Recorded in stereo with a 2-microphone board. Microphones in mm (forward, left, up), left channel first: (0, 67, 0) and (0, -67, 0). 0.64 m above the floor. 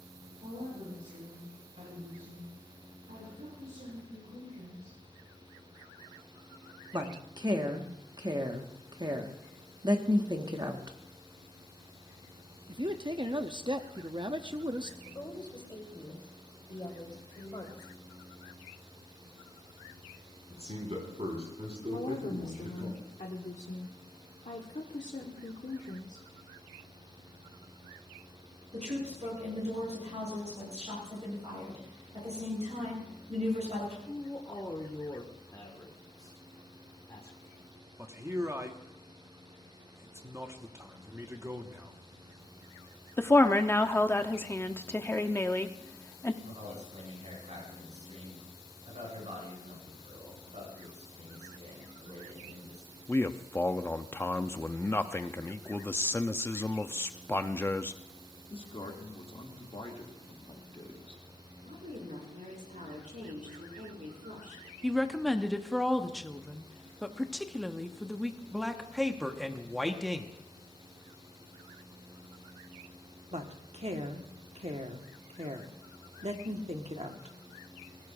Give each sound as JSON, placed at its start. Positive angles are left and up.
{"t": 0.4, "sound": "a woman speaking", "side_deg": -65, "distance_m": 6.5}
{"t": 6.9, "sound": "a woman speaking", "side_deg": -30, "distance_m": 1.3}
{"t": 12.7, "sound": "a man speaking", "side_deg": -35, "distance_m": 0.7}
{"t": 15.1, "sound": "a woman speaking", "side_deg": 35, "distance_m": 3.0}
{"t": 20.5, "sound": "a man speaking", "side_deg": -50, "distance_m": 4.5}
{"t": 21.9, "sound": "a woman speaking", "side_deg": 65, "distance_m": 1.3}
{"t": 28.7, "sound": "a woman speaking", "side_deg": -50, "distance_m": 10.0}
{"t": 34.1, "sound": "a man speaking", "side_deg": 25, "distance_m": 1.7}
{"t": 38.0, "sound": "a man speaking", "side_deg": -20, "distance_m": 1.2}
{"t": 43.2, "sound": "a woman speaking", "side_deg": 15, "distance_m": 0.8}
{"t": 46.4, "sound": "a man speaking", "side_deg": -60, "distance_m": 6.0}
{"t": 53.1, "sound": "a man speaking", "side_deg": 20, "distance_m": 0.6}
{"t": 58.5, "sound": "a man speaking", "side_deg": 45, "distance_m": 1.8}
{"t": 61.6, "sound": "a woman speaking", "side_deg": -85, "distance_m": 5.5}
{"t": 64.8, "sound": "a woman speaking", "side_deg": 0, "distance_m": 0.8}
{"t": 68.5, "sound": "a man speaking", "side_deg": -5, "distance_m": 1.0}
{"t": 73.3, "sound": "a woman speaking", "side_deg": -55, "distance_m": 1.3}